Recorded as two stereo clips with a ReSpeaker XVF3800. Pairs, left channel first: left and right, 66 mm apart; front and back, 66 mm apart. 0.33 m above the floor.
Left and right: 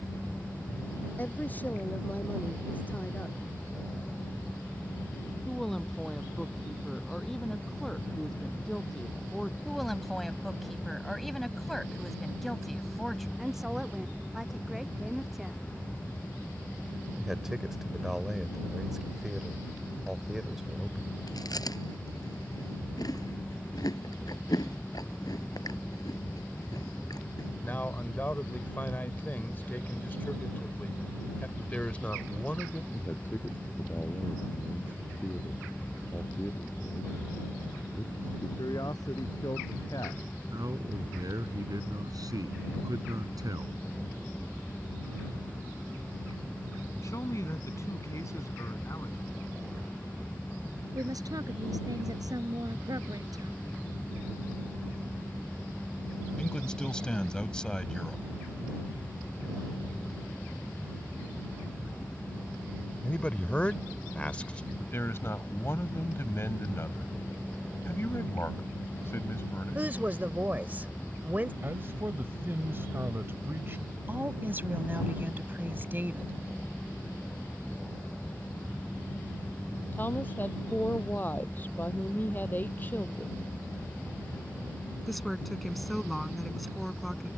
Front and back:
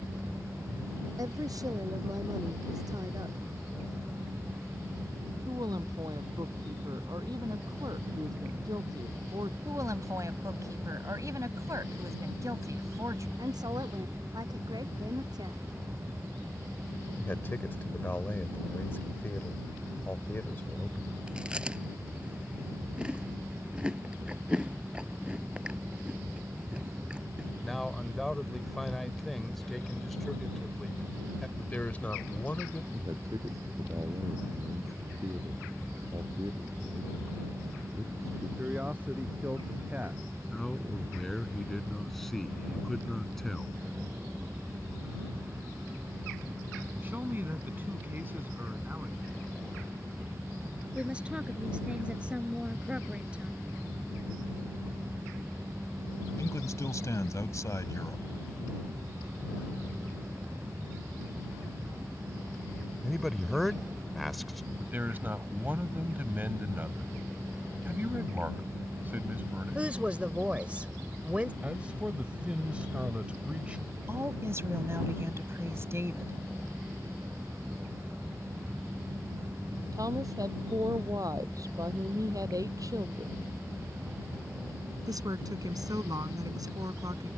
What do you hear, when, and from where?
1.2 s a woman speaking: 155° left
5.5 s a woman speaking: 175° left
9.7 s a woman speaking: 175° left
13.4 s a woman speaking: 175° right
17.1 s a man speaking: 10° right
21.3 s chewing: 105° left
27.6 s a man speaking: 80° left
31.6 s a man speaking: 40° left
32.9 s a man speaking: 145° left
38.6 s a man speaking: 110° left
40.5 s a man speaking: 85° right
47.0 s a man speaking: 120° left
51.0 s a woman speaking: 110° right
56.4 s a man speaking: 15° left
63.0 s a man speaking: 85° left
64.8 s a man speaking: 125° left
69.8 s a woman speaking: 125° right
71.6 s a man speaking: 120° right
74.1 s a woman speaking: 145° right
79.9 s a woman speaking: 150° left
85.1 s a woman speaking: straight behind